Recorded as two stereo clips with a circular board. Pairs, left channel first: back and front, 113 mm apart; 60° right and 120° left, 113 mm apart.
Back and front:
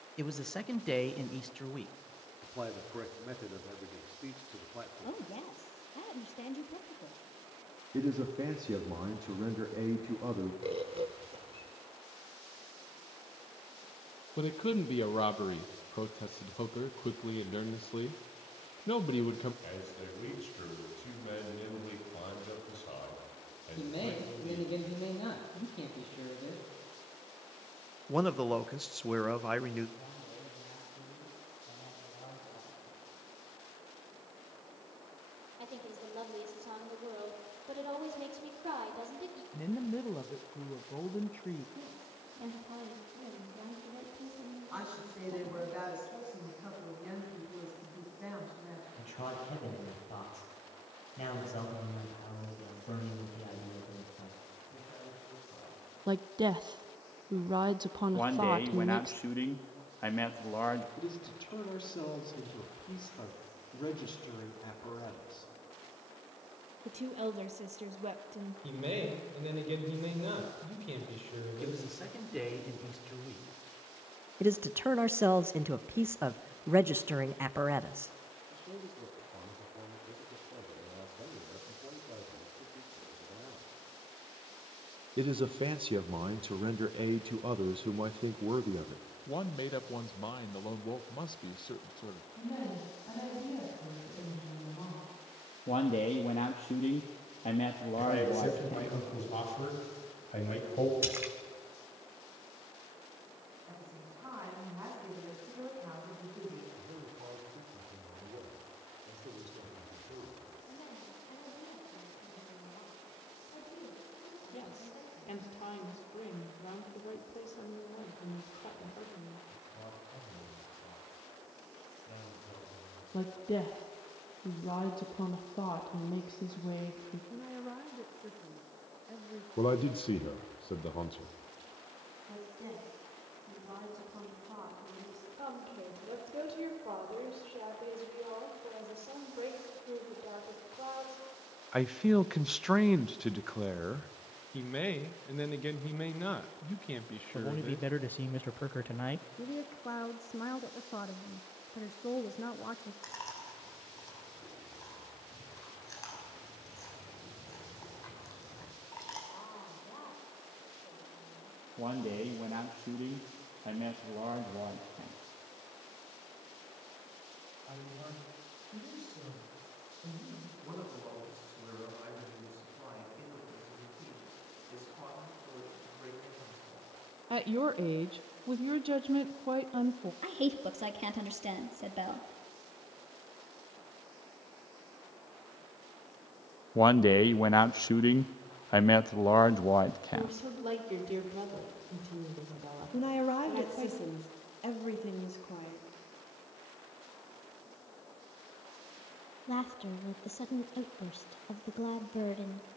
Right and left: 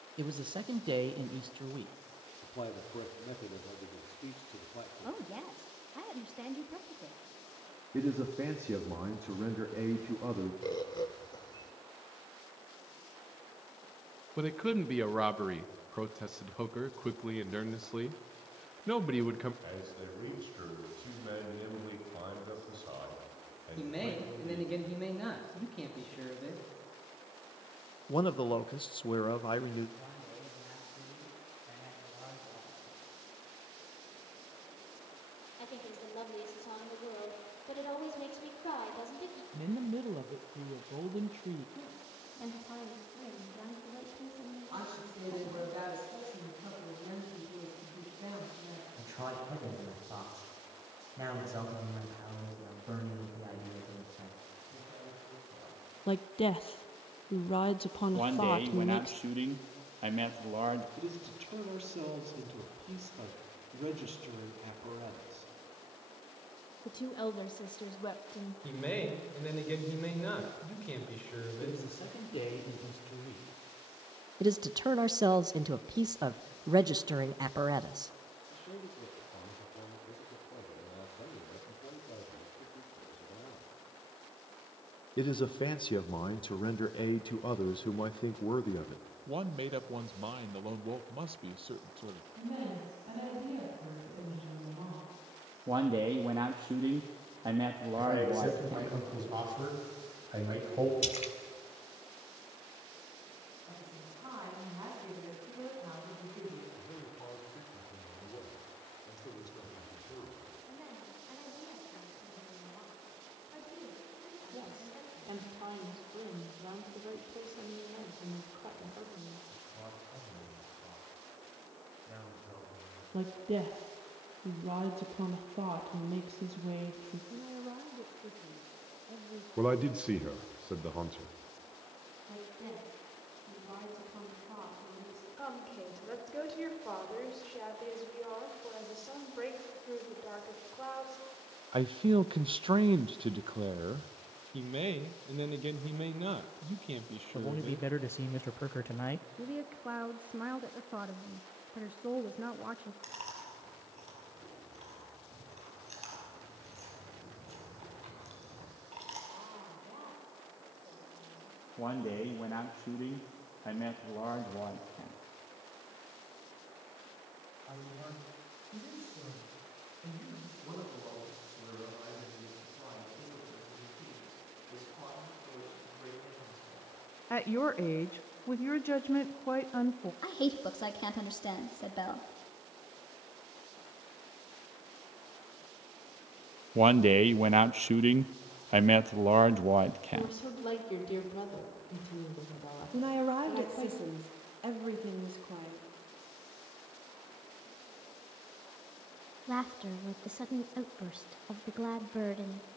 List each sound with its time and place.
0.2 s a man speaking: 95° left, 1.1 m
2.4 s a man speaking: 80° right, 2.0 m
5.0 s a woman speaking: 160° right, 1.5 m
7.9 s a man speaking: 55° left, 1.6 m
10.6 s a bird: 20° right, 1.2 m
14.4 s a man speaking: 155° right, 1.0 m
19.6 s a man speaking: 165° left, 5.5 m
23.8 s a man speaking: 145° right, 3 m
28.1 s a man speaking: 90° right, 0.8 m
30.0 s a man speaking: 165° right, 6 m
35.6 s a woman speaking: 30° right, 3.5 m
39.5 s a woman speaking: 105° left, 0.8 m
41.8 s a woman speaking: 30° left, 3 m
44.7 s a woman speaking: 80° left, 8.5 m
49.0 s a man speaking: straight behind, 8 m
54.7 s a man speaking: 120° left, 8.5 m
56.1 s a woman speaking: 45° right, 0.7 m
58.1 s a man speaking: 110° left, 1.5 m
61.0 s a man speaking: 130° left, 3 m
66.8 s a woman speaking: 15° right, 1.6 m
68.6 s a man speaking: 20° left, 4 m
71.6 s a man speaking: 90° right, 3 m
74.4 s a man speaking: 70° left, 0.7 m
78.5 s a man speaking: 45° right, 3.5 m
85.2 s a man speaking: 30° right, 1.0 m
89.3 s a man speaking: 140° left, 0.9 m
92.4 s a woman speaking: 130° left, 8 m
95.7 s a man speaking: 170° left, 1.3 m
98.0 s a man speaking: 170° left, 6.5 m
101.0 s a splash: 70° right, 2 m
103.7 s a woman speaking: 65° left, 10 m
106.8 s a man speaking: 5° right, 4.5 m
110.7 s a woman speaking: 160° right, 9.5 m
114.5 s a woman speaking: 165° left, 3 m
119.5 s a man speaking: 165° right, 7.5 m
123.1 s a woman speaking: 135° left, 1.7 m
127.3 s a woman speaking: 80° left, 2 m
129.6 s a man speaking: 160° right, 1.2 m
132.3 s a woman speaking: 60° left, 9 m
135.4 s a woman speaking: 30° left, 4.5 m
141.7 s a man speaking: 85° left, 0.7 m
144.5 s a man speaking: 100° left, 0.9 m
147.3 s a man speaking: 115° right, 0.8 m
149.4 s a woman speaking: straight behind, 0.7 m
153.0 s chewing: 115° left, 6 m
159.3 s a woman speaking: 130° left, 4.5 m
161.8 s a man speaking: 5° right, 1.6 m
167.7 s a man speaking: 50° left, 5.5 m
170.6 s a man speaking: 65° left, 9 m
177.3 s a woman speaking: 5° left, 0.8 m
180.2 s a woman speaking: 10° right, 1.8 m
186.8 s a man speaking: 125° left, 0.5 m
190.1 s a woman speaking: 25° right, 3.5 m
192.9 s a woman speaking: 160° left, 1.8 m
199.5 s a woman speaking: 160° right, 1.0 m